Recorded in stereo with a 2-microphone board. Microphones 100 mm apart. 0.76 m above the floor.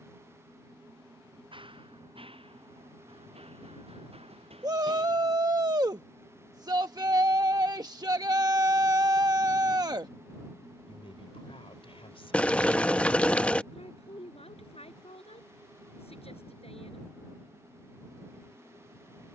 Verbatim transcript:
Woo! Sophie Sugar! You may be proud to have some. You're pulling you out to fight for them? Suggested Diana.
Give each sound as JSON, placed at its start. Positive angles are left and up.
{"t": 1.5, "sound": "running footsteps", "side_deg": -60}
{"t": 4.6, "sound": "a shout", "side_deg": -40}
{"t": 10.9, "sound": "a woman speaking", "side_deg": 70}
{"t": 12.3, "sound": "boiling", "side_deg": 10}
{"t": 13.7, "sound": "a woman speaking", "side_deg": 85}